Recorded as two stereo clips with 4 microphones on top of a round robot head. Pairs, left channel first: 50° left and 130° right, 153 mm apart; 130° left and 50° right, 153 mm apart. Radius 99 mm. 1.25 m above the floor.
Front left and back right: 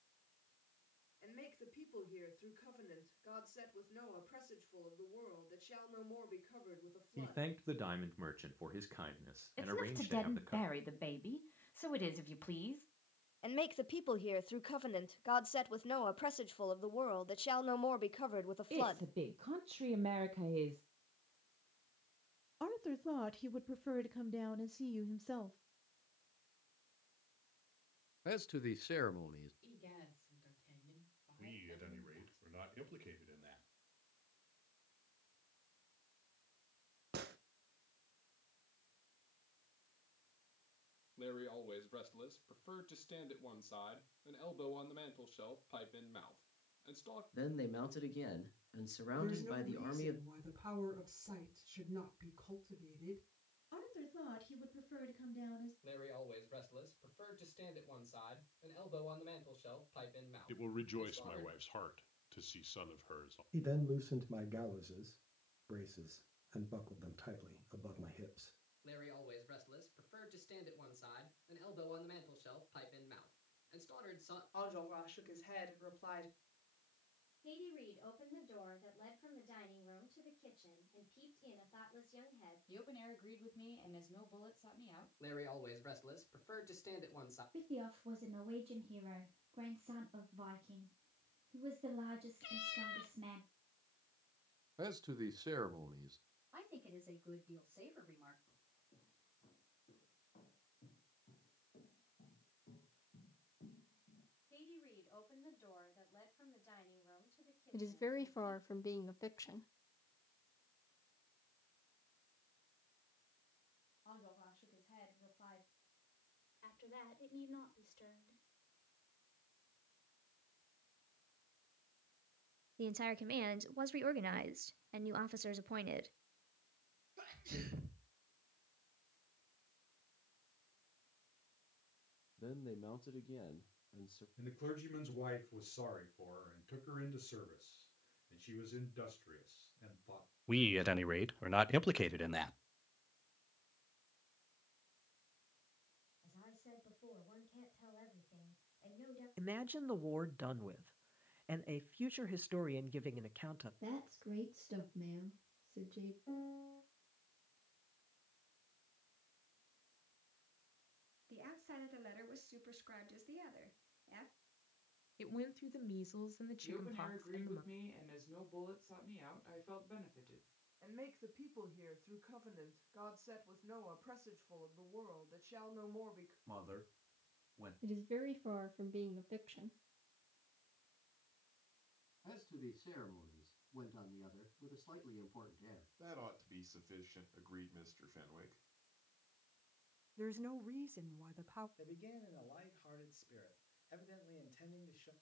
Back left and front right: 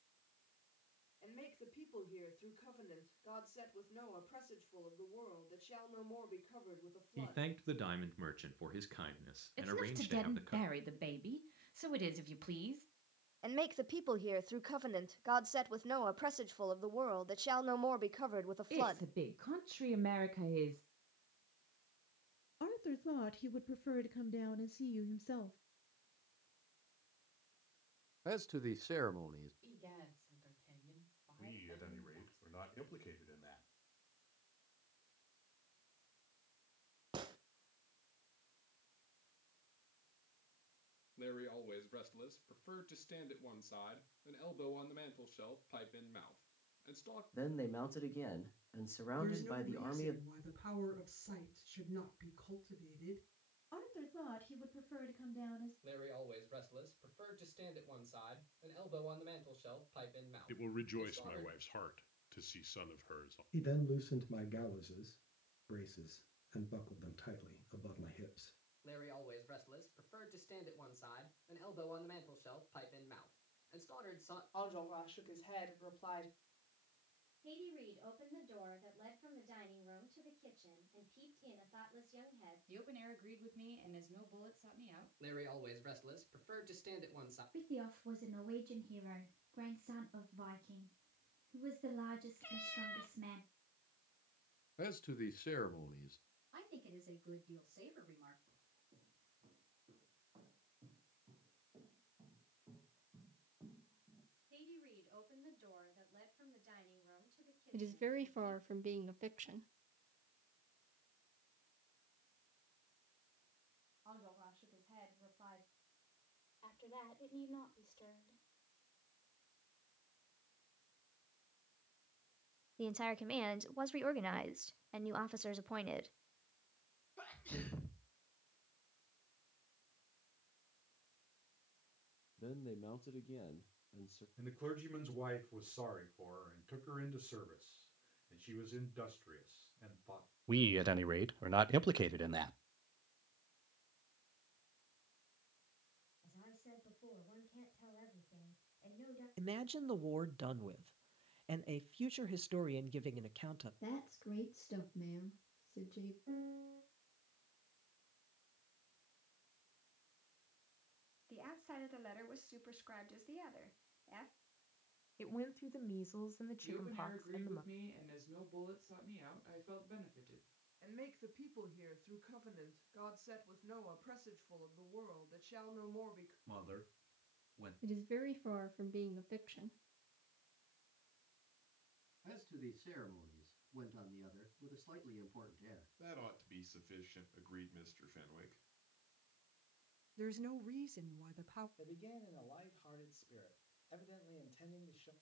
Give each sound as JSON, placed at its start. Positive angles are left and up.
{"t": 1.2, "sound": "a woman speaking", "azimuth_deg": 80, "distance_m": 3.5}
{"t": 7.2, "sound": "a man speaking", "azimuth_deg": -55, "distance_m": 0.8}
{"t": 9.6, "sound": "a woman speaking", "azimuth_deg": -30, "distance_m": 2.0}
{"t": 13.4, "sound": "a woman speaking", "azimuth_deg": 5, "distance_m": 0.7}
{"t": 18.7, "sound": "a woman speaking", "azimuth_deg": -80, "distance_m": 0.8}
{"t": 22.6, "sound": "a woman speaking", "azimuth_deg": 140, "distance_m": 0.6}
{"t": 28.2, "sound": "a man speaking", "azimuth_deg": 20, "distance_m": 0.5}
{"t": 29.6, "sound": "a woman speaking", "azimuth_deg": 20, "distance_m": 4.5}
{"t": 31.4, "sound": "a man speaking", "azimuth_deg": -160, "distance_m": 2.5}
{"t": 37.1, "sound": "a gunshot", "azimuth_deg": -110, "distance_m": 0.6}
{"t": 41.2, "sound": "a man speaking", "azimuth_deg": 105, "distance_m": 1.7}
{"t": 47.3, "sound": "a man speaking", "azimuth_deg": 55, "distance_m": 1.9}
{"t": 49.2, "sound": "a woman speaking", "azimuth_deg": -65, "distance_m": 8.5}
{"t": 53.7, "sound": "a woman speaking", "azimuth_deg": 55, "distance_m": 3.5}
{"t": 55.8, "sound": "a man speaking", "azimuth_deg": 0, "distance_m": 6.0}
{"t": 60.5, "sound": "a man speaking", "azimuth_deg": 105, "distance_m": 0.7}
{"t": 63.5, "sound": "a man speaking", "azimuth_deg": 155, "distance_m": 1.1}
{"t": 68.8, "sound": "a man speaking", "azimuth_deg": 60, "distance_m": 3.5}
{"t": 74.5, "sound": "a woman speaking", "azimuth_deg": 75, "distance_m": 3.0}
{"t": 77.4, "sound": "a woman speaking", "azimuth_deg": -10, "distance_m": 4.0}
{"t": 82.7, "sound": "a woman speaking", "azimuth_deg": -15, "distance_m": 7.0}
{"t": 85.2, "sound": "a man speaking", "azimuth_deg": -20, "distance_m": 4.0}
{"t": 87.5, "sound": "a woman speaking", "azimuth_deg": -80, "distance_m": 2.5}
{"t": 92.4, "sound": "a cat meowing", "azimuth_deg": 55, "distance_m": 0.8}
{"t": 94.8, "sound": "a man speaking", "azimuth_deg": 165, "distance_m": 0.8}
{"t": 96.5, "sound": "a woman speaking", "azimuth_deg": -55, "distance_m": 7.0}
{"t": 98.5, "sound": "footsteps", "azimuth_deg": -5, "distance_m": 6.0}
{"t": 104.5, "sound": "a woman speaking", "azimuth_deg": -25, "distance_m": 8.5}
{"t": 107.7, "sound": "a woman speaking", "azimuth_deg": -20, "distance_m": 0.8}
{"t": 114.0, "sound": "a woman speaking", "azimuth_deg": 10, "distance_m": 2.5}
{"t": 116.6, "sound": "a woman speaking", "azimuth_deg": 70, "distance_m": 5.0}
{"t": 122.8, "sound": "a woman speaking", "azimuth_deg": -130, "distance_m": 0.5}
{"t": 127.2, "sound": "a sneeze", "azimuth_deg": -150, "distance_m": 1.0}
{"t": 132.4, "sound": "a man speaking", "azimuth_deg": 95, "distance_m": 0.8}
{"t": 134.4, "sound": "a man speaking", "azimuth_deg": 30, "distance_m": 4.0}
{"t": 140.5, "sound": "a man speaking", "azimuth_deg": -45, "distance_m": 0.6}
{"t": 146.2, "sound": "a woman speaking", "azimuth_deg": 95, "distance_m": 3.5}
{"t": 149.4, "sound": "a man speaking", "azimuth_deg": -60, "distance_m": 0.7}
{"t": 153.8, "sound": "a woman speaking", "azimuth_deg": 180, "distance_m": 1.8}
{"t": 156.3, "sound": "a piano", "azimuth_deg": -20, "distance_m": 8.5}
{"t": 161.3, "sound": "a woman speaking", "azimuth_deg": -130, "distance_m": 2.5}
{"t": 165.2, "sound": "a woman speaking", "azimuth_deg": 55, "distance_m": 0.9}
{"t": 166.6, "sound": "a woman speaking", "azimuth_deg": -35, "distance_m": 4.0}
{"t": 170.8, "sound": "a woman speaking", "azimuth_deg": -60, "distance_m": 1.9}
{"t": 176.5, "sound": "a man speaking", "azimuth_deg": -60, "distance_m": 2.5}
{"t": 177.8, "sound": "a woman speaking", "azimuth_deg": -80, "distance_m": 0.9}
{"t": 182.2, "sound": "a man speaking", "azimuth_deg": -15, "distance_m": 9.0}
{"t": 186.0, "sound": "a man speaking", "azimuth_deg": -65, "distance_m": 2.5}
{"t": 190.2, "sound": "a woman speaking", "azimuth_deg": -55, "distance_m": 0.7}
{"t": 191.8, "sound": "a man speaking", "azimuth_deg": 80, "distance_m": 2.5}